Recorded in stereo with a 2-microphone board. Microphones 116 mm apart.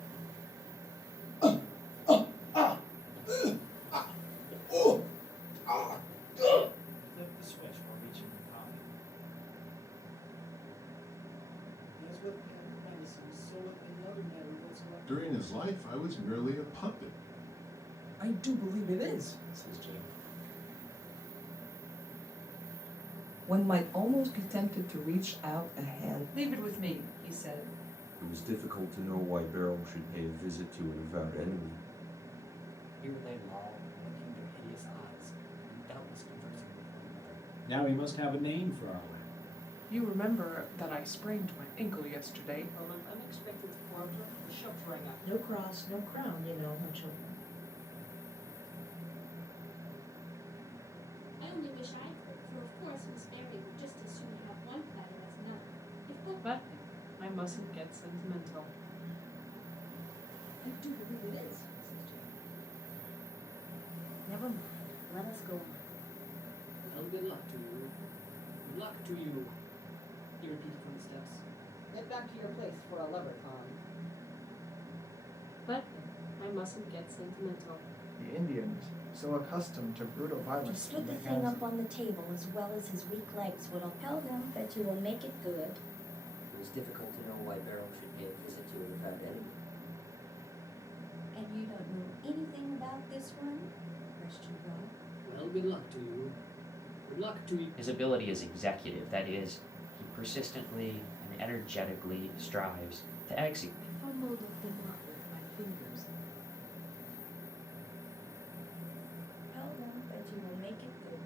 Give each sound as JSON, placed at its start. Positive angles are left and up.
{"t": 1.4, "sound": "a shout", "side_deg": 50, "distance_m": 2.0}
{"t": 7.0, "sound": "a man speaking", "side_deg": 60, "distance_m": 3.0}
{"t": 12.0, "sound": "a man speaking", "side_deg": 65, "distance_m": 2.5}
{"t": 15.1, "sound": "a man speaking", "side_deg": 25, "distance_m": 2.5}
{"t": 18.2, "sound": "a man speaking", "side_deg": -30, "distance_m": 1.0}
{"t": 23.5, "sound": "a woman speaking", "side_deg": -20, "distance_m": 0.9}
{"t": 26.3, "sound": "a woman speaking", "side_deg": -10, "distance_m": 1.5}
{"t": 28.2, "sound": "a man speaking", "side_deg": -20, "distance_m": 1.0}
{"t": 33.0, "sound": "a man speaking", "side_deg": 10, "distance_m": 0.9}
{"t": 37.7, "sound": "a man speaking", "side_deg": 40, "distance_m": 1.4}
{"t": 39.9, "sound": "a woman speaking", "side_deg": 10, "distance_m": 0.9}
{"t": 42.8, "sound": "a woman speaking", "side_deg": 35, "distance_m": 2.5}
{"t": 45.2, "sound": "a woman speaking", "side_deg": 55, "distance_m": 3.0}
{"t": 51.4, "sound": "a woman speaking", "side_deg": 60, "distance_m": 3.0}
{"t": 56.4, "sound": "a woman speaking", "side_deg": -5, "distance_m": 1.0}
{"t": 60.6, "sound": "a man speaking", "side_deg": 55, "distance_m": 2.5}
{"t": 64.2, "sound": "a woman speaking", "side_deg": 20, "distance_m": 1.0}
{"t": 66.8, "sound": "a man speaking", "side_deg": 60, "distance_m": 2.5}
{"t": 71.9, "sound": "a man speaking", "side_deg": 65, "distance_m": 2.5}
{"t": 75.7, "sound": "a woman speaking", "side_deg": 45, "distance_m": 2.5}
{"t": 78.2, "sound": "a man speaking", "side_deg": -5, "distance_m": 0.9}
{"t": 80.7, "sound": "a woman speaking", "side_deg": -10, "distance_m": 1.4}
{"t": 84.0, "sound": "a woman speaking", "side_deg": 0, "distance_m": 1.7}
{"t": 86.5, "sound": "a man speaking", "side_deg": 45, "distance_m": 1.3}
{"t": 91.3, "sound": "a woman speaking", "side_deg": 0, "distance_m": 1.7}
{"t": 95.2, "sound": "a man speaking", "side_deg": 60, "distance_m": 3.0}
{"t": 97.8, "sound": "a man speaking", "side_deg": 10, "distance_m": 1.2}
{"t": 103.8, "sound": "a woman speaking", "side_deg": -5, "distance_m": 0.9}
{"t": 109.5, "sound": "a woman speaking", "side_deg": 20, "distance_m": 1.4}